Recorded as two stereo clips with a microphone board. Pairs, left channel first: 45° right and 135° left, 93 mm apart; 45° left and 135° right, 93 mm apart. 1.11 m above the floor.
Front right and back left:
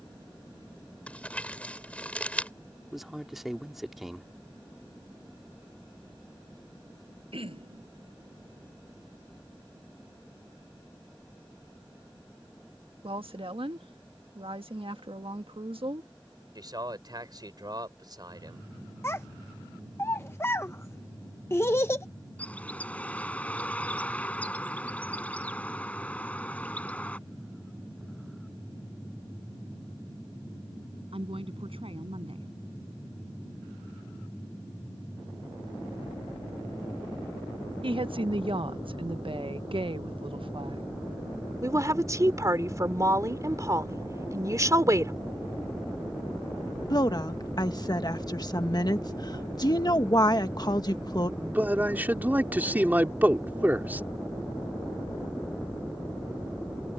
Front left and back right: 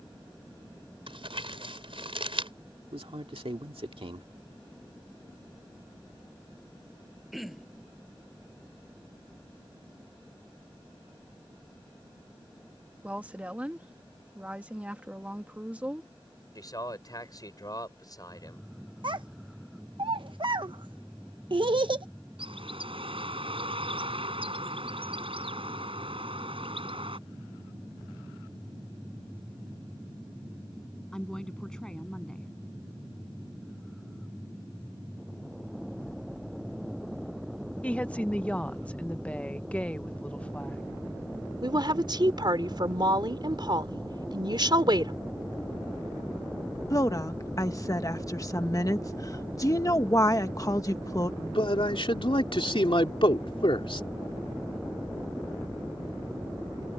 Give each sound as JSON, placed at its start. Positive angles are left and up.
{"t": 1.1, "sound": "crumpling", "azimuth_deg": -120}
{"t": 2.9, "sound": "a man speaking", "azimuth_deg": -135}
{"t": 7.3, "sound": "throat clearing", "azimuth_deg": 135}
{"t": 13.0, "sound": "a woman speaking", "azimuth_deg": 150}
{"t": 16.6, "sound": "a man speaking", "azimuth_deg": 90}
{"t": 19.0, "sound": "a child speaking", "azimuth_deg": -110}
{"t": 22.4, "sound": "a bird", "azimuth_deg": -120}
{"t": 31.1, "sound": "a woman speaking", "azimuth_deg": 130}
{"t": 37.8, "sound": "a woman speaking", "azimuth_deg": 120}
{"t": 41.6, "sound": "a woman speaking", "azimuth_deg": -170}
{"t": 46.9, "sound": "a woman speaking", "azimuth_deg": -5}
{"t": 51.4, "sound": "a man speaking", "azimuth_deg": 65}